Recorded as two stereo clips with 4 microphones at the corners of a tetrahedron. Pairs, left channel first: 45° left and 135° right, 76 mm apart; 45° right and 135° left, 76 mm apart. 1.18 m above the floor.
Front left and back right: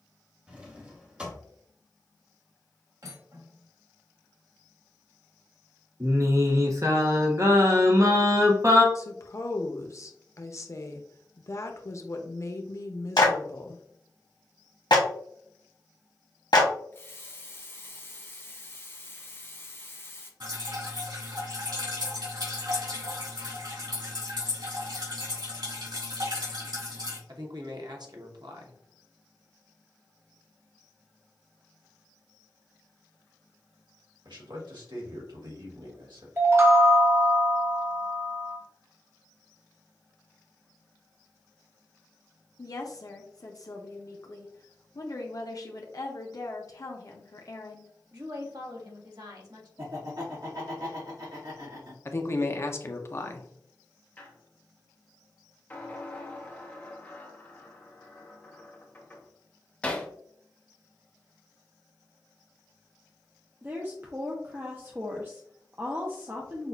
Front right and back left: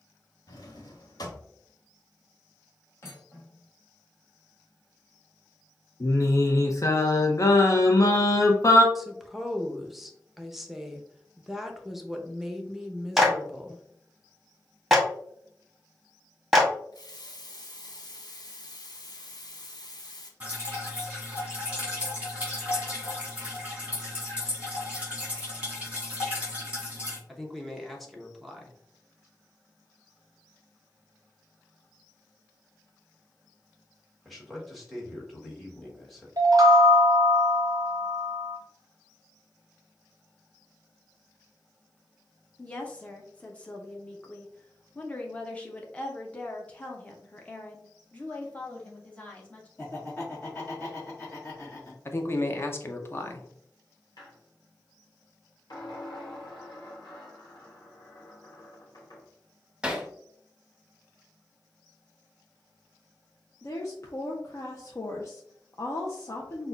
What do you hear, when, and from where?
0.5 s a drawer: 60° right, 1.1 m
3.0 s cutlery clinking: 100° right, 1.8 m
6.0 s singing: 90° right, 0.8 m
8.9 s a woman speaking: 50° left, 0.7 m
13.2 s a clap: 50° left, 1.1 m
16.9 s a running tap: 15° right, 0.8 m
20.4 s dripping: 155° right, 2.5 m
27.3 s a man speaking: 135° right, 0.9 m
34.2 s a man speaking: 135° right, 1.7 m
36.4 s a chime: 170° left, 0.6 m
42.6 s a woman speaking: 25° left, 0.7 m
48.1 s a woman speaking: 115° right, 1.5 m
49.8 s laughter: 115° right, 1.7 m
52.0 s a man speaking: straight ahead, 0.6 m
54.2 s a squeak: 20° right, 1.1 m
59.8 s hammering: 85° left, 0.7 m
63.6 s a woman speaking: 80° right, 0.7 m